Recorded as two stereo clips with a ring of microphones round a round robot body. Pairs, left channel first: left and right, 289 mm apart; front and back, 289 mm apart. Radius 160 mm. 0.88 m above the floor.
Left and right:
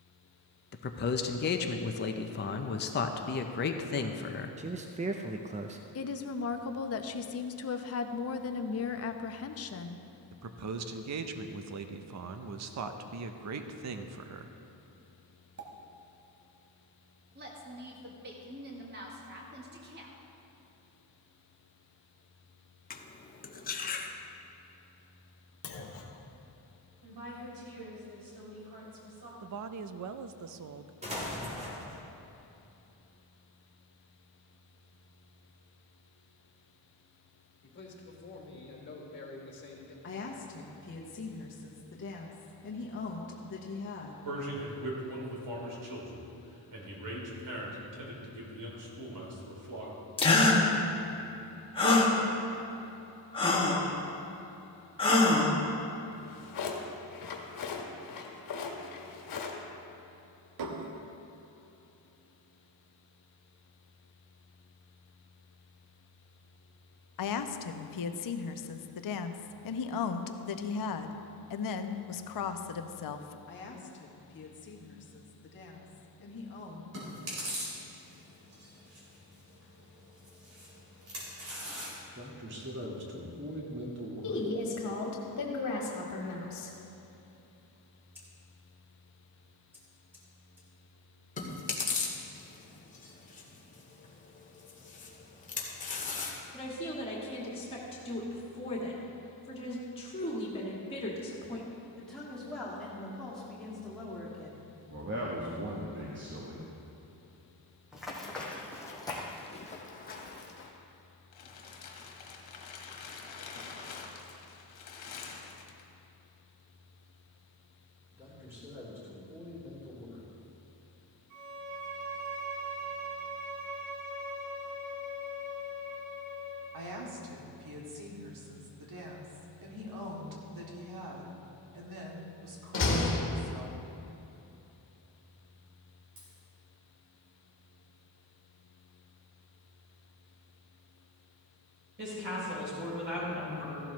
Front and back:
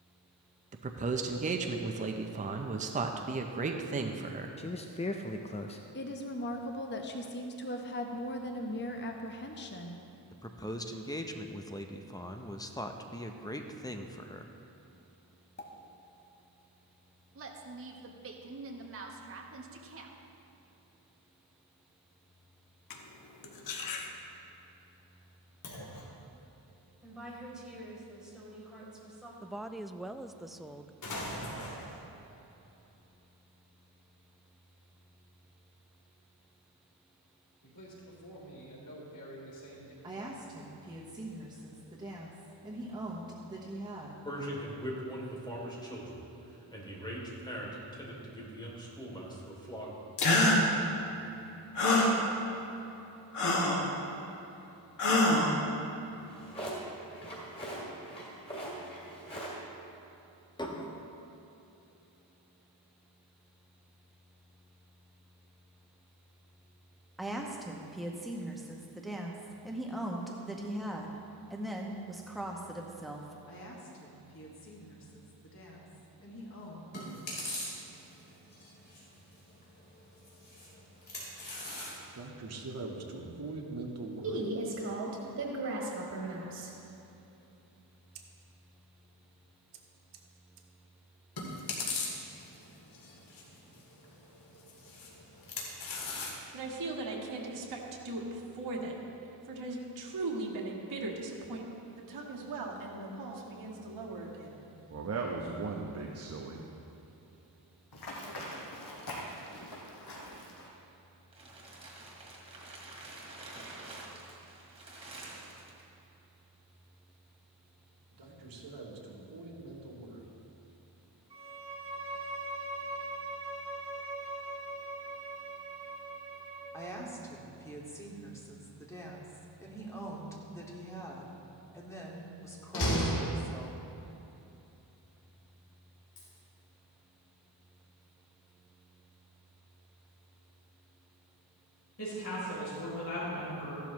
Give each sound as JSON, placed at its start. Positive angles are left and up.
{"t": 0.7, "sound": "a man speaking", "azimuth_deg": 125, "distance_m": 0.6}
{"t": 4.6, "sound": "a man speaking", "azimuth_deg": -50, "distance_m": 0.6}
{"t": 6.0, "sound": "a woman speaking", "azimuth_deg": 55, "distance_m": 0.8}
{"t": 10.3, "sound": "a man speaking", "azimuth_deg": -75, "distance_m": 0.6}
{"t": 15.6, "sound": "a pop", "azimuth_deg": -55, "distance_m": 1.4}
{"t": 17.4, "sound": "a woman speaking", "azimuth_deg": -145, "distance_m": 1.5}
{"t": 22.9, "sound": "cutlery clinking", "azimuth_deg": 30, "distance_m": 0.9}
{"t": 25.6, "sound": "a clunk", "azimuth_deg": 50, "distance_m": 1.2}
{"t": 27.0, "sound": "a woman speaking", "azimuth_deg": -95, "distance_m": 3.5}
{"t": 29.4, "sound": "a woman speaking", "azimuth_deg": -90, "distance_m": 0.6}
{"t": 31.0, "sound": "an explosion", "azimuth_deg": -20, "distance_m": 2.0}
{"t": 37.6, "sound": "a man speaking", "azimuth_deg": 40, "distance_m": 3.0}
{"t": 40.0, "sound": "a woman speaking", "azimuth_deg": 110, "distance_m": 1.1}
{"t": 44.2, "sound": "a man speaking", "azimuth_deg": -75, "distance_m": 3.0}
{"t": 50.2, "sound": "a gasp", "azimuth_deg": 20, "distance_m": 1.8}
{"t": 56.1, "sound": "a drawer", "azimuth_deg": 75, "distance_m": 1.6}
{"t": 60.6, "sound": "dishes clattering", "azimuth_deg": -75, "distance_m": 1.1}
{"t": 67.2, "sound": "a woman speaking", "azimuth_deg": 90, "distance_m": 0.8}
{"t": 73.5, "sound": "a woman speaking", "azimuth_deg": 45, "distance_m": 1.8}
{"t": 76.9, "sound": "chewing", "azimuth_deg": -55, "distance_m": 4.0}
{"t": 82.1, "sound": "a man speaking", "azimuth_deg": -145, "distance_m": 1.7}
{"t": 84.2, "sound": "a woman speaking", "azimuth_deg": 130, "distance_m": 1.5}
{"t": 88.2, "sound": "scissors", "azimuth_deg": -175, "distance_m": 1.2}
{"t": 91.4, "sound": "chewing", "azimuth_deg": 25, "distance_m": 1.9}
{"t": 96.5, "sound": "a woman speaking", "azimuth_deg": 160, "distance_m": 1.7}
{"t": 102.0, "sound": "a woman speaking", "azimuth_deg": 180, "distance_m": 2.0}
{"t": 104.9, "sound": "a man speaking", "azimuth_deg": -145, "distance_m": 1.0}
{"t": 107.9, "sound": "running footsteps", "azimuth_deg": -5, "distance_m": 2.5}
{"t": 111.3, "sound": "crumpling", "azimuth_deg": 110, "distance_m": 1.6}
{"t": 118.1, "sound": "a man speaking", "azimuth_deg": -175, "distance_m": 2.5}
{"t": 121.3, "sound": "a violin", "azimuth_deg": -110, "distance_m": 3.0}
{"t": 126.7, "sound": "a woman speaking", "azimuth_deg": -80, "distance_m": 2.0}
{"t": 132.7, "sound": "a door slam", "azimuth_deg": 40, "distance_m": 1.8}
{"t": 136.2, "sound": "a dropped coin", "azimuth_deg": -45, "distance_m": 4.5}
{"t": 142.0, "sound": "a woman speaking", "azimuth_deg": -40, "distance_m": 3.5}